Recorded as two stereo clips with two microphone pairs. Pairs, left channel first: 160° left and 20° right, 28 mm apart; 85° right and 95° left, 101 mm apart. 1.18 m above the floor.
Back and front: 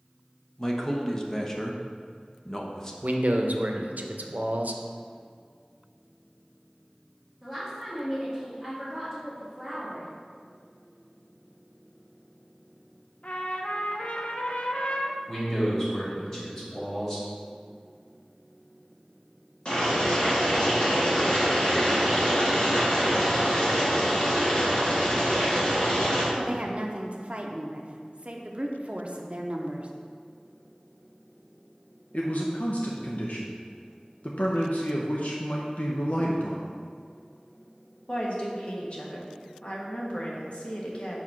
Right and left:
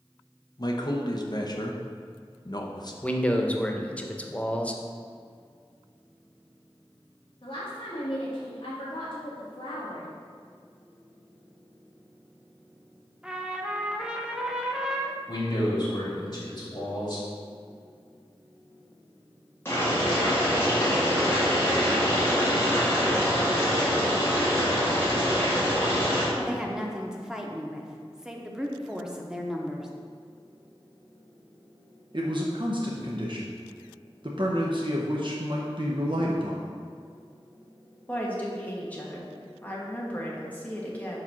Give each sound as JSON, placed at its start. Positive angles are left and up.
{"t": 0.6, "sound": "a man speaking", "azimuth_deg": -130, "distance_m": 0.8}
{"t": 3.0, "sound": "a man speaking", "azimuth_deg": -10, "distance_m": 0.7}
{"t": 7.4, "sound": "a woman speaking", "azimuth_deg": -120, "distance_m": 1.8}
{"t": 13.2, "sound": "a trumpet", "azimuth_deg": 180, "distance_m": 0.5}
{"t": 15.3, "sound": "a man speaking", "azimuth_deg": -130, "distance_m": 2.5}
{"t": 19.6, "sound": "boiling", "azimuth_deg": -150, "distance_m": 2.0}
{"t": 26.4, "sound": "a woman speaking", "azimuth_deg": 10, "distance_m": 0.7}
{"t": 32.1, "sound": "a man speaking", "azimuth_deg": 135, "distance_m": 0.7}
{"t": 38.1, "sound": "a woman speaking", "azimuth_deg": -155, "distance_m": 1.3}